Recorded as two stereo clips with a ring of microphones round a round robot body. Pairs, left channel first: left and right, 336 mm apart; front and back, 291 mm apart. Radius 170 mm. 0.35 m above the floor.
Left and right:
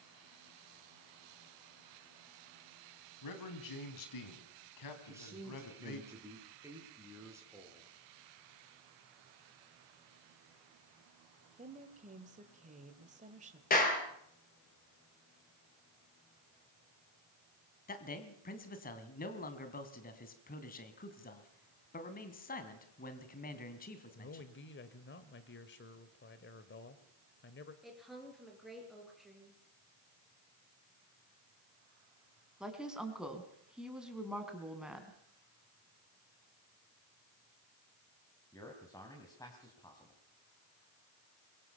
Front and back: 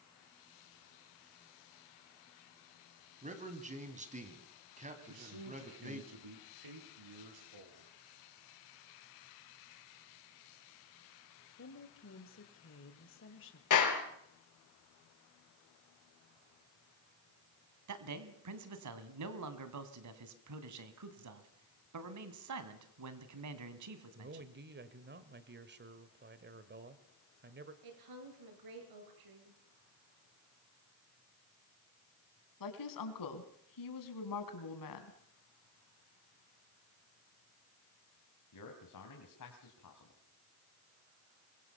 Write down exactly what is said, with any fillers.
Reverend James Dean, captain and brevet major, to be eight years old. Then there came Sir Kay the seneschal. That day, Prince Vasily no longer boasted of his protege Kutuzov, but remained silent when the commander-in-chief was mentioned. No, indeed, I do not, my dear sir, replied Arabella. I never... It hung from a great oak tree. Like his uncle, he was a remarkable man. Europe is arming as fast as possible.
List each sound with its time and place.
3.2 s a man speaking: 115° left, 3.5 m
5.0 s a man speaking: 170° right, 6.5 m
11.6 s a woman speaking: 30° right, 1.7 m
13.7 s a clap: 25° left, 5.5 m
17.9 s a man speaking: 155° left, 2.5 m
24.1 s a man speaking: 140° left, 1.7 m
27.8 s a woman speaking: straight behind, 6 m
32.6 s a woman speaking: straight ahead, 3.5 m
38.5 s a man speaking: 10° left, 3.5 m